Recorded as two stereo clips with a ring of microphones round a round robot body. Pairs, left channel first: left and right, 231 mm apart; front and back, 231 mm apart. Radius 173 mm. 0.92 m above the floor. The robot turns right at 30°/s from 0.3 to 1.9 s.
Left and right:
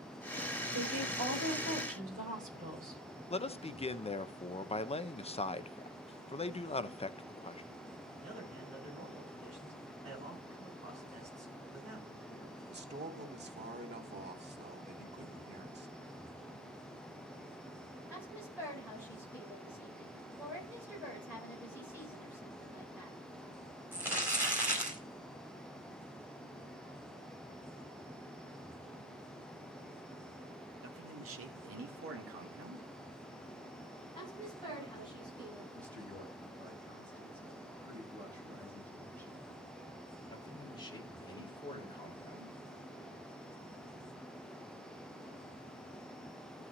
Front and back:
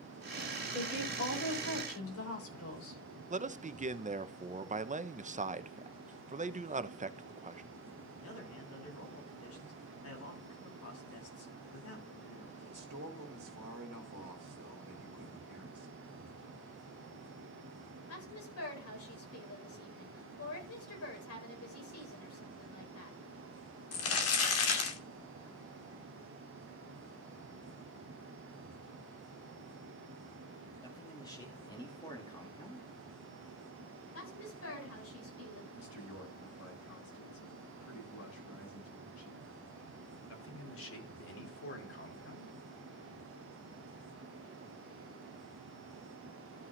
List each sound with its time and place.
0.7 s a woman speaking: 60° right, 4 m; by 3.0 s 25° right, 4 m
3.3 s a man speaking: 140° left, 0.9 m
8.2 s a man speaking: 20° right, 7 m
12.7 s a man speaking: 130° right, 2.5 m
18.1 s a woman speaking: 5° right, 5 m
23.9 s crumpling: 5° right, 2.5 m
30.8 s a man speaking: 75° right, 2.5 m
34.1 s a woman speaking: 5° left, 9 m
35.7 s a man speaking: 15° right, 8 m
40.3 s a man speaking: 15° left, 3.5 m